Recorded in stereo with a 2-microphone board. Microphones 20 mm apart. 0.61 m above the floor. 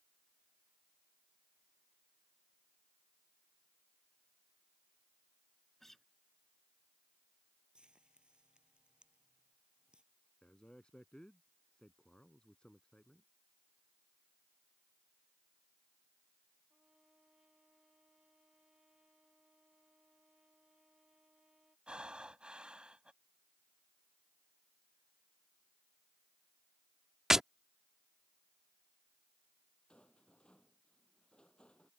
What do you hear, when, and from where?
5.8 s a guitar: 10° left (ahead or behind)
7.8 s frying: 60° right (ahead or behind)
10.4 s a man speaking: 55° left (ahead or behind)
16.7 s a trumpet: 40° right (ahead or behind)
21.9 s breathing: 65° right (ahead or behind)
27.3 s tapping: 25° right (ahead or behind)
29.9 s a rattle: 55° left (ahead or behind)